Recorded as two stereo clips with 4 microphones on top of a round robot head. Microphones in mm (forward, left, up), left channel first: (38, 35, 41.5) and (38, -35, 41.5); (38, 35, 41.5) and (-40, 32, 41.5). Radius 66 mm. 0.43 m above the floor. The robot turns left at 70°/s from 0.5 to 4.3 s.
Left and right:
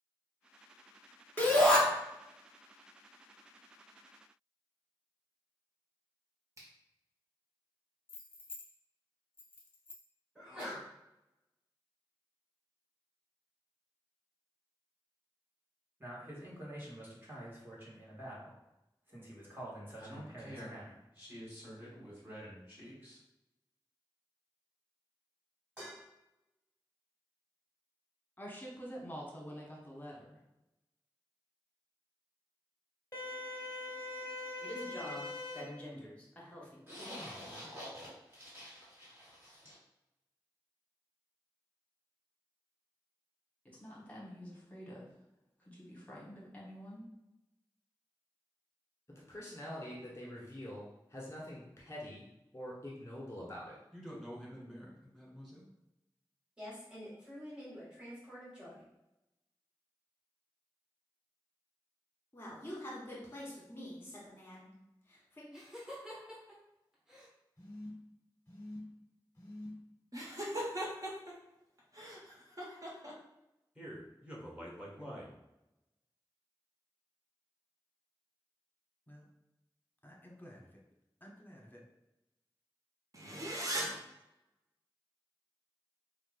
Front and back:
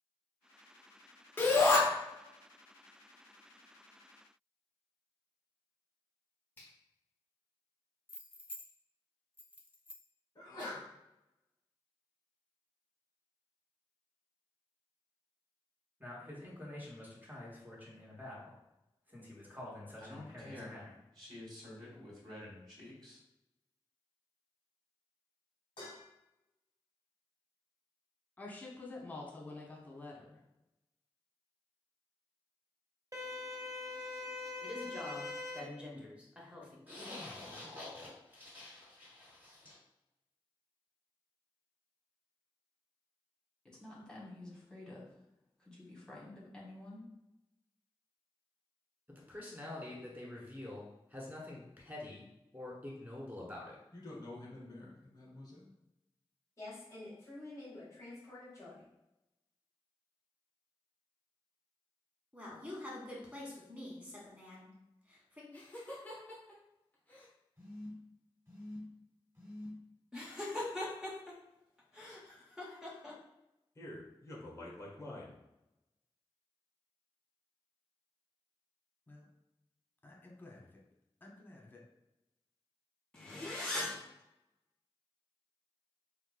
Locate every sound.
1.4 s a shout: 45° left, 1.2 m; by 1.8 s 15° left, 1.2 m
6.6 s a finger snap: 60° right, 1.0 m
8.1 s keys jangling: 125° left, 0.7 m
10.3 s a sneeze: 10° right, 1.5 m
16.0 s a man speaking: 125° right, 1.1 m
20.0 s a man speaking: 145° right, 1.7 m
25.8 s dishes clattering: 15° right, 1.7 m
28.4 s a woman speaking: 55° left, 0.9 m
33.1 s a violin: 140° left, 0.9 m
34.6 s a woman speaking: 130° left, 0.9 m
36.9 s a zipper: 125° right, 1.6 m
43.6 s a woman speaking: 65° left, 1.1 m
49.1 s a man speaking: 125° left, 1.3 m
53.9 s a man speaking: 5° right, 1.7 m
56.6 s a woman speaking: 20° right, 1.7 m
62.3 s a woman speaking: 125° left, 1.3 m
65.5 s laughter: 25° right, 0.9 m
67.6 s a phone buzzing: 140° left, 1.5 m
70.1 s laughter: 95° right, 1.1 m
73.8 s a man speaking: 25° right, 1.1 m
79.1 s a man speaking: 50° left, 0.9 m
83.1 s a zipper: 75° right, 0.7 m